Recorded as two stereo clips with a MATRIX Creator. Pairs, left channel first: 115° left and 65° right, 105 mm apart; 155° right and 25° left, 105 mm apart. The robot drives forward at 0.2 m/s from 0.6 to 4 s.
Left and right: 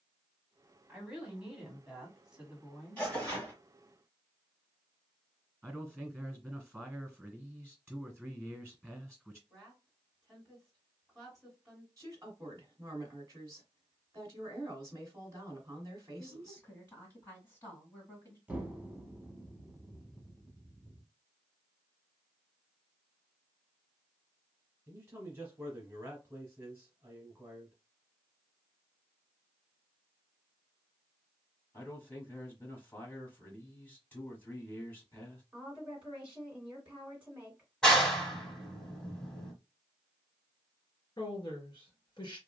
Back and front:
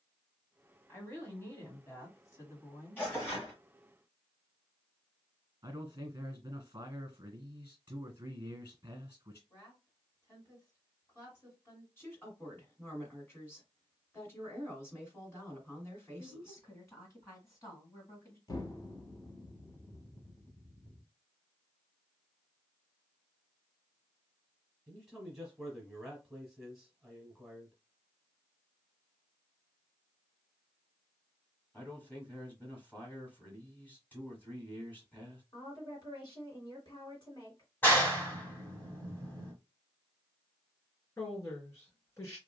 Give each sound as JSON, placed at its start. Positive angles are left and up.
{"t": 0.9, "sound": "a woman speaking", "azimuth_deg": -125, "distance_m": 1.5}
{"t": 3.0, "sound": "tearing paper", "azimuth_deg": 165, "distance_m": 1.7}
{"t": 5.6, "sound": "a man speaking", "azimuth_deg": 5, "distance_m": 1.1}
{"t": 9.5, "sound": "a woman speaking", "azimuth_deg": -160, "distance_m": 1.7}
{"t": 12.0, "sound": "a woman speaking", "azimuth_deg": -105, "distance_m": 1.4}
{"t": 16.2, "sound": "a woman speaking", "azimuth_deg": 165, "distance_m": 1.6}
{"t": 18.5, "sound": "an explosion", "azimuth_deg": -130, "distance_m": 0.7}
{"t": 24.9, "sound": "a man speaking", "azimuth_deg": -55, "distance_m": 1.0}
{"t": 31.7, "sound": "a man speaking", "azimuth_deg": 155, "distance_m": 1.1}
{"t": 35.5, "sound": "a woman speaking", "azimuth_deg": -140, "distance_m": 1.7}
{"t": 37.8, "sound": "a clap", "azimuth_deg": 180, "distance_m": 1.1}
{"t": 41.2, "sound": "a woman speaking", "azimuth_deg": 150, "distance_m": 2.0}